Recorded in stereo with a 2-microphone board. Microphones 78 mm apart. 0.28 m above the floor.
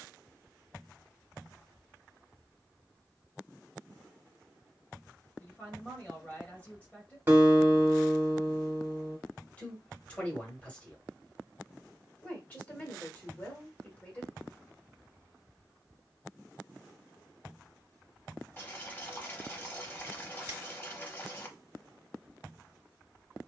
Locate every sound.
5.4 s a woman speaking: 20° left (ahead or behind), 1.3 m
7.3 s a guitar: 25° right (ahead or behind), 1.2 m
9.6 s a man speaking: 15° left (ahead or behind), 1.4 m
12.2 s a woman speaking: 20° left (ahead or behind), 1.5 m
18.6 s boiling: 25° left (ahead or behind), 0.7 m
20.5 s a finger snap: 35° right (ahead or behind), 1.0 m